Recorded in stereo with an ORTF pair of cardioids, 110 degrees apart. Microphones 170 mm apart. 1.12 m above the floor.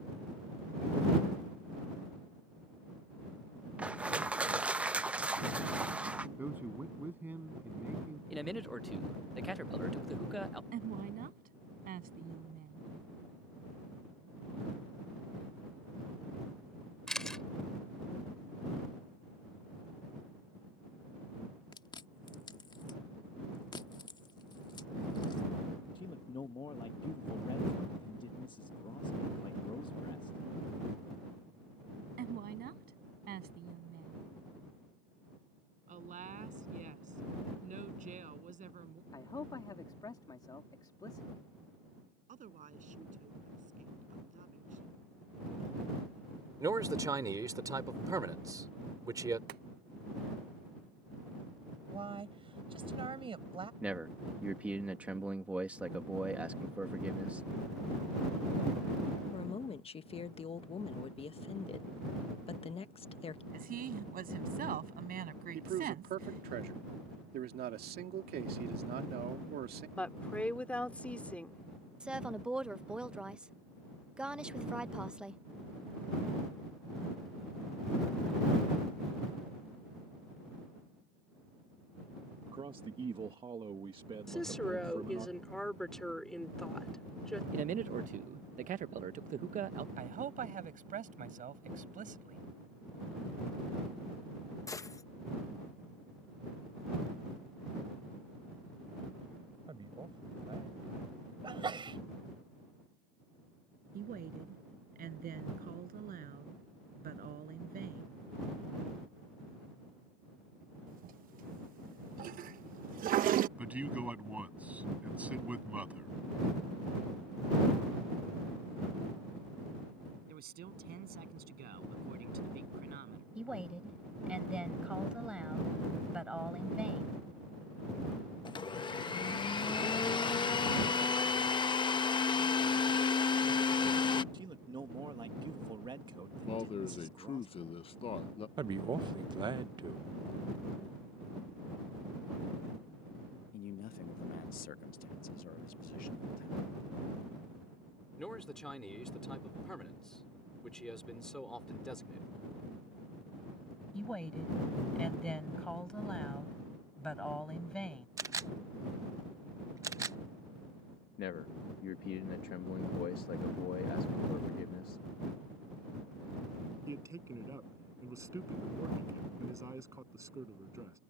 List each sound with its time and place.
3.8 s crushing: 10° right
6.4 s a man speaking: 10° right
8.3 s a man speaking: straight ahead
10.7 s a woman speaking: 55° right
17.1 s a camera shutter: 5° left
21.7 s chewing: 25° left
25.9 s a man speaking: 25° left
32.2 s a woman speaking: 65° right
35.9 s a woman speaking: 50° right
39.1 s a man speaking: 25° left
42.3 s a woman speaking: 50° right
46.6 s a man speaking: 20° right
49.5 s boiling: 70° right
51.9 s a woman speaking: 30° right
53.8 s a man speaking: 10° right
59.3 s a woman speaking: 35° left
63.5 s a woman speaking: 55° right
65.5 s a man speaking: 65° right
70.0 s a woman speaking: 5° left
72.0 s a woman speaking: 5° right
82.5 s a man speaking: 30° right
84.3 s a woman speaking: straight ahead
87.5 s a man speaking: 50° right
90.0 s a man speaking: 50° right
94.7 s a gunshot: 20° left
99.7 s a man speaking: 30° right
101.4 s a sneeze: 30° right
103.9 s a woman speaking: 60° right
110.9 s a toilet flushing: 60° right
113.6 s a man speaking: 10° right
120.3 s a man speaking: 65° right
123.3 s a woman speaking: 5° right
128.4 s a blender: 25° left
134.3 s a man speaking: 25° right
136.5 s a man speaking: 35° left
138.6 s a man speaking: 25° right
143.5 s a man speaking: 60° left
148.2 s a man speaking: 5° left
153.9 s a woman speaking: 5° left
158.2 s a camera shutter: 20° right
161.2 s a man speaking: 70° left
166.9 s a man speaking: 15° right